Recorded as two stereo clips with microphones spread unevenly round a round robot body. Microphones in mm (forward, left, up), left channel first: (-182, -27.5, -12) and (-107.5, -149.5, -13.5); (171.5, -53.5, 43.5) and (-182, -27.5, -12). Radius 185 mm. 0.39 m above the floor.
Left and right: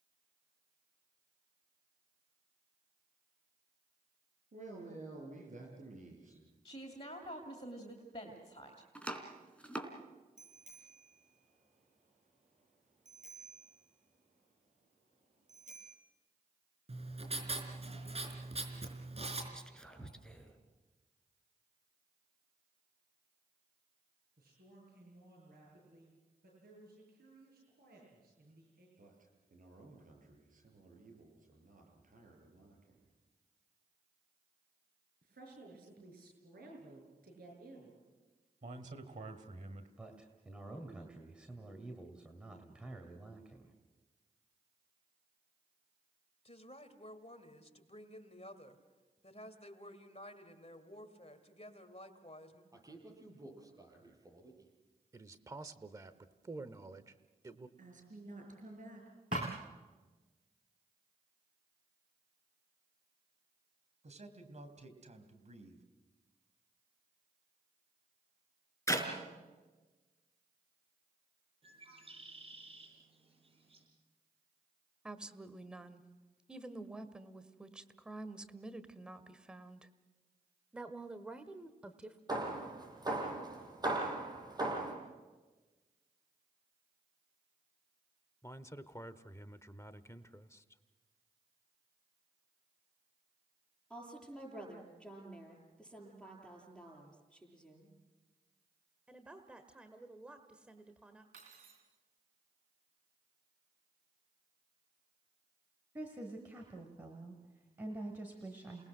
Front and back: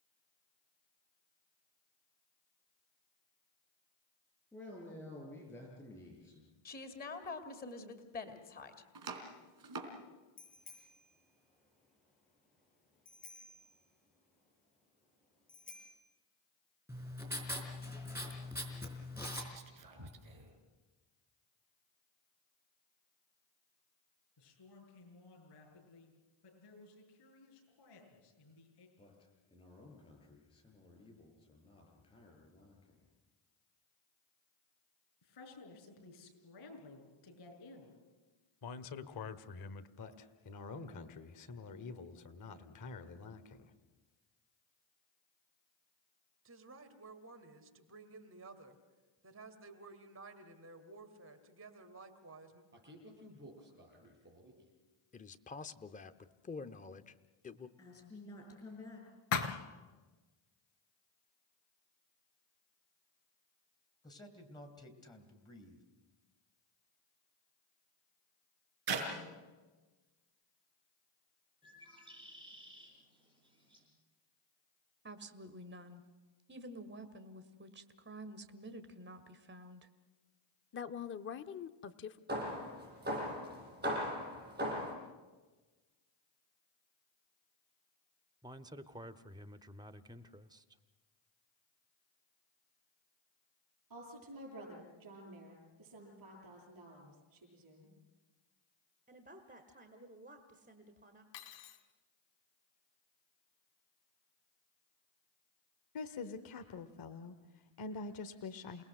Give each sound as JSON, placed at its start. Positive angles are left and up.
{"t": 4.5, "sound": "a man speaking", "azimuth_deg": -90, "distance_m": 5.5}
{"t": 6.7, "sound": "a woman speaking", "azimuth_deg": 65, "distance_m": 2.5}
{"t": 8.9, "sound": "chopping", "azimuth_deg": -155, "distance_m": 3.5}
{"t": 10.4, "sound": "a bicycle bell", "azimuth_deg": -90, "distance_m": 7.0}
{"t": 16.9, "sound": "writing", "azimuth_deg": -100, "distance_m": 4.5}
{"t": 19.5, "sound": "whispering", "azimuth_deg": -155, "distance_m": 4.5}
{"t": 24.4, "sound": "a man speaking", "azimuth_deg": -25, "distance_m": 8.0}
{"t": 29.0, "sound": "a man speaking", "azimuth_deg": -80, "distance_m": 8.0}
{"t": 35.2, "sound": "a woman speaking", "azimuth_deg": -25, "distance_m": 7.0}
{"t": 38.6, "sound": "a man speaking", "azimuth_deg": -25, "distance_m": 1.4}
{"t": 40.0, "sound": "a man speaking", "azimuth_deg": 25, "distance_m": 1.8}
{"t": 46.5, "sound": "a woman speaking", "azimuth_deg": 140, "distance_m": 2.0}
{"t": 52.7, "sound": "a man speaking", "azimuth_deg": -125, "distance_m": 8.0}
{"t": 55.1, "sound": "a man speaking", "azimuth_deg": -65, "distance_m": 0.8}
{"t": 57.8, "sound": "a woman speaking", "azimuth_deg": -85, "distance_m": 6.0}
{"t": 59.3, "sound": "a thud", "azimuth_deg": 10, "distance_m": 2.0}
{"t": 64.0, "sound": "a man speaking", "azimuth_deg": -85, "distance_m": 3.0}
{"t": 68.9, "sound": "a clap", "azimuth_deg": -170, "distance_m": 5.0}
{"t": 71.6, "sound": "a bird", "azimuth_deg": -105, "distance_m": 7.0}
{"t": 75.0, "sound": "a woman speaking", "azimuth_deg": -140, "distance_m": 1.6}
{"t": 80.7, "sound": "a woman speaking", "azimuth_deg": 10, "distance_m": 0.8}
{"t": 82.3, "sound": "hammering", "azimuth_deg": -120, "distance_m": 8.0}
{"t": 88.4, "sound": "a man speaking", "azimuth_deg": 150, "distance_m": 0.8}
{"t": 93.9, "sound": "a woman speaking", "azimuth_deg": -150, "distance_m": 7.5}
{"t": 99.1, "sound": "a woman speaking", "azimuth_deg": -140, "distance_m": 1.6}
{"t": 101.3, "sound": "cutlery clinking", "azimuth_deg": -20, "distance_m": 2.5}
{"t": 106.0, "sound": "a woman speaking", "azimuth_deg": 15, "distance_m": 1.2}